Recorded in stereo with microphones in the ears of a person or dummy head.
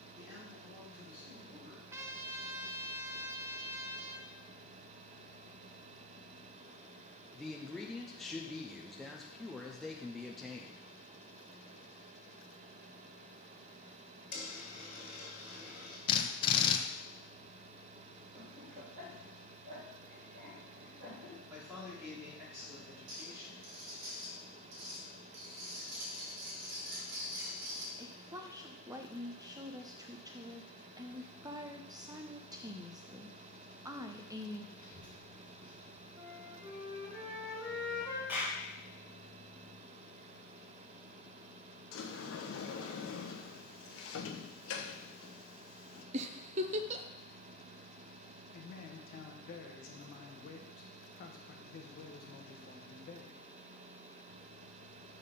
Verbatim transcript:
The ingredients should be used as pure as they can be obtained. My father gave me an excellent education. A flash of lightning showed us to each other, and we fired simultaneously, I aiming.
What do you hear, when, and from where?
0.1 s a man speaking: 20° right (ahead or behind), 3.5 m; by 1.8 s 30° right (ahead or behind), 2.5 m
1.9 s a trumpet: 20° right (ahead or behind), 0.5 m
7.3 s a man speaking: 5° left (ahead or behind), 0.5 m
14.3 s a dropped coin: 50° left (ahead or behind), 2.5 m
16.1 s a drill: 25° left (ahead or behind), 0.7 m
18.4 s laughter: 40° right (ahead or behind), 3 m
21.5 s a man speaking: 10° right (ahead or behind), 3 m
23.1 s a clink: 55° right (ahead or behind), 1.9 m
28.0 s a woman speaking: 15° right (ahead or behind), 0.6 m
34.7 s a child speaking: 20° right (ahead or behind), 2.5 m
36.2 s a flute: 20° right (ahead or behind), 3.5 m
38.3 s a clap: 5° right (ahead or behind), 2 m
41.9 s a sliding door: 70° left (ahead or behind), 0.8 m
46.1 s a giggle: 45° right (ahead or behind), 0.5 m
48.5 s a man speaking: 55° left (ahead or behind), 1.1 m